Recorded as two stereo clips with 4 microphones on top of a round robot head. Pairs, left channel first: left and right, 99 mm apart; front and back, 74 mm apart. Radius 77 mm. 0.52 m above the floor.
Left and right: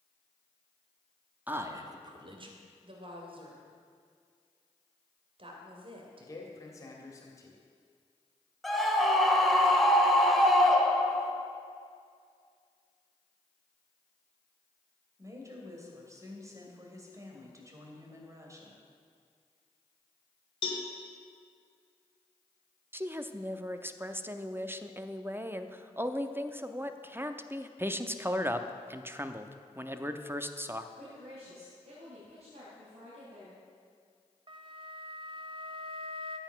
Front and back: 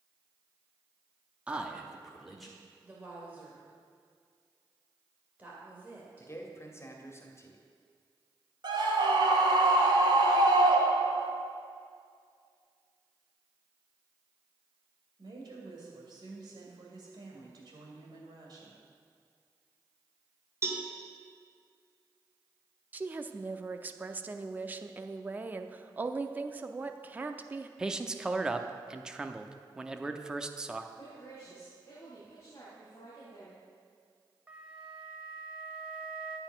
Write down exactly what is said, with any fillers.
I have the privilege. The Wowzer. That was it. To give Prince Andrew some tea. Major Whistler soon sent for his family to join him in Russia. She has never expressed any wish in any way and only thinks of what can't be. Patience colored up and trembled when Edward first saw her. Good gracious, it will be pitch dark before I get there.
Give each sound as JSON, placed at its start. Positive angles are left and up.
{"t": 1.5, "sound": "a man speaking", "azimuth_deg": -135, "distance_m": 1.1}
{"t": 2.8, "sound": "a woman speaking", "azimuth_deg": -110, "distance_m": 2.5}
{"t": 6.2, "sound": "a man speaking", "azimuth_deg": 40, "distance_m": 1.9}
{"t": 8.6, "sound": "a scream", "azimuth_deg": 180, "distance_m": 2.0}
{"t": 15.2, "sound": "a woman speaking", "azimuth_deg": -145, "distance_m": 2.5}
{"t": 20.6, "sound": "a cowbell", "azimuth_deg": 125, "distance_m": 2.5}
{"t": 22.9, "sound": "a woman speaking", "azimuth_deg": -140, "distance_m": 0.7}
{"t": 27.8, "sound": "a man speaking", "azimuth_deg": -115, "distance_m": 0.7}
{"t": 31.0, "sound": "a woman speaking", "azimuth_deg": -65, "distance_m": 3.0}
{"t": 34.5, "sound": "a flute", "azimuth_deg": -110, "distance_m": 0.9}